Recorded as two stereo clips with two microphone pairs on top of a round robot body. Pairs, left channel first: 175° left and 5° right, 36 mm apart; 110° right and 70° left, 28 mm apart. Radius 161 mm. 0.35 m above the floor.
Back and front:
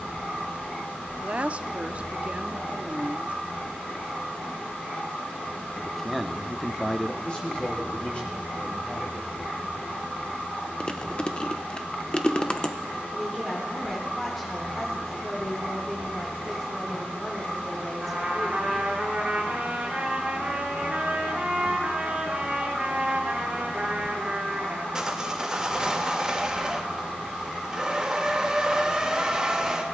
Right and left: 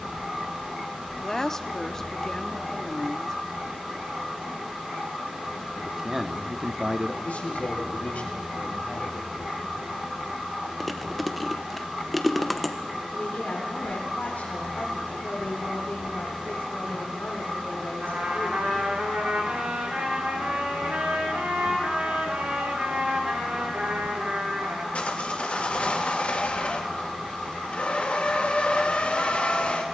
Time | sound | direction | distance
1.2 | a woman speaking | 40° right | 0.9 m
5.8 | a man speaking | 110° left | 1.1 m
7.2 | a man speaking | 125° right | 5.5 m
10.8 | chewing | 150° left | 1.1 m
13.1 | a woman speaking | 105° right | 3.5 m
18.0 | a trumpet | 55° left | 3 m
24.9 | sawing | 80° right | 1.8 m